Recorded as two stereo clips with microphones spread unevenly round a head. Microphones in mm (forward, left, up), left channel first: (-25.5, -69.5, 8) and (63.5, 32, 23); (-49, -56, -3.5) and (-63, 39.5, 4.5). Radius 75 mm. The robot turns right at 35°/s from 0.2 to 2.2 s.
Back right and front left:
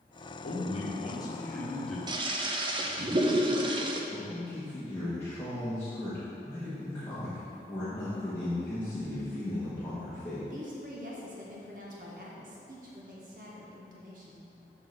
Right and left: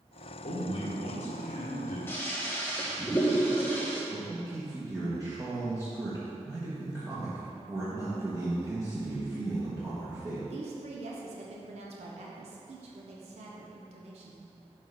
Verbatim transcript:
Only once again did the bulky figure in shawl and skirt might have been comic were it not for the intensity of feeling upon her face. These three yeses had been pronounced by Atlas, each with a sadder intonation.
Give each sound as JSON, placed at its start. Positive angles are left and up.
{"t": 0.4, "sound": "a man speaking", "azimuth_deg": -95, "distance_m": 1.6}
{"t": 2.1, "sound": "a toilet flushing", "azimuth_deg": -5, "distance_m": 0.6}
{"t": 4.1, "sound": "a man speaking", "azimuth_deg": 150, "distance_m": 1.5}
{"t": 10.5, "sound": "a woman speaking", "azimuth_deg": 85, "distance_m": 1.0}